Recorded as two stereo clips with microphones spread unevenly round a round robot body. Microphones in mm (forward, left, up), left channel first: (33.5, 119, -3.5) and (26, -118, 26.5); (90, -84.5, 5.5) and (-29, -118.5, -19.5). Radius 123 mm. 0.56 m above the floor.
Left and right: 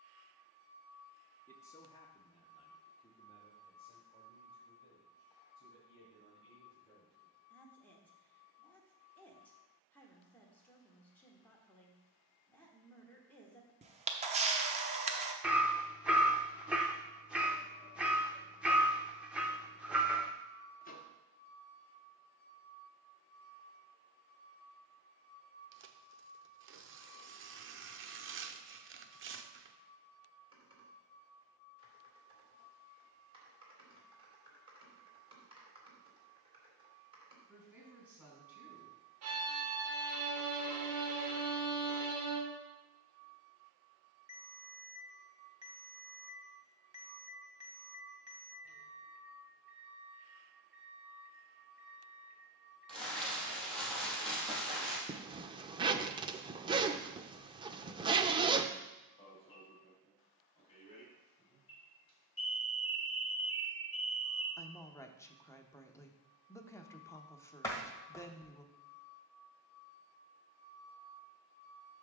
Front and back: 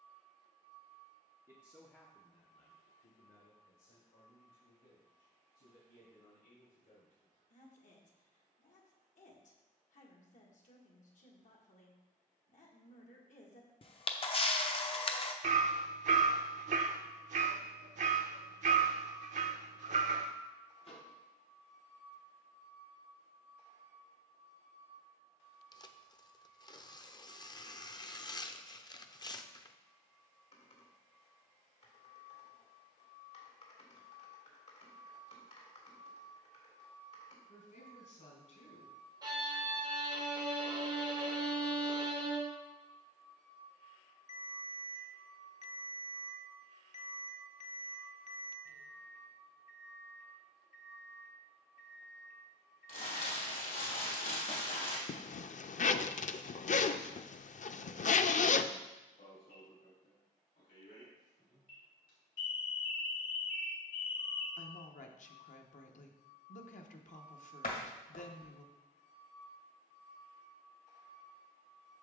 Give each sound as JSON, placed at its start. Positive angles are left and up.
{"t": 1.5, "sound": "a man speaking", "azimuth_deg": 155, "distance_m": 0.8}
{"t": 7.5, "sound": "a woman speaking", "azimuth_deg": 15, "distance_m": 1.9}
{"t": 13.8, "sound": "a camera shutter", "azimuth_deg": -30, "distance_m": 0.9}
{"t": 15.4, "sound": "hammering", "azimuth_deg": 180, "distance_m": 0.5}
{"t": 20.8, "sound": "a microwave", "azimuth_deg": 65, "distance_m": 0.9}
{"t": 25.7, "sound": "tearing paper", "azimuth_deg": -50, "distance_m": 0.7}
{"t": 30.5, "sound": "typing on a keyboard", "azimuth_deg": -20, "distance_m": 3.0}
{"t": 37.5, "sound": "a woman speaking", "azimuth_deg": -5, "distance_m": 4.5}
{"t": 39.2, "sound": "a violin", "azimuth_deg": -115, "distance_m": 1.7}
{"t": 44.3, "sound": "a ringtone", "azimuth_deg": -15, "distance_m": 1.7}
{"t": 48.6, "sound": "a microwave", "azimuth_deg": -5, "distance_m": 1.6}
{"t": 52.9, "sound": "crumpling", "azimuth_deg": 0, "distance_m": 3.5}
{"t": 55.1, "sound": "a zipper", "azimuth_deg": -20, "distance_m": 0.5}
{"t": 59.2, "sound": "an alarm", "azimuth_deg": 20, "distance_m": 3.5}
{"t": 64.6, "sound": "a woman speaking", "azimuth_deg": 20, "distance_m": 0.9}
{"t": 67.6, "sound": "a door slam", "azimuth_deg": 10, "distance_m": 1.6}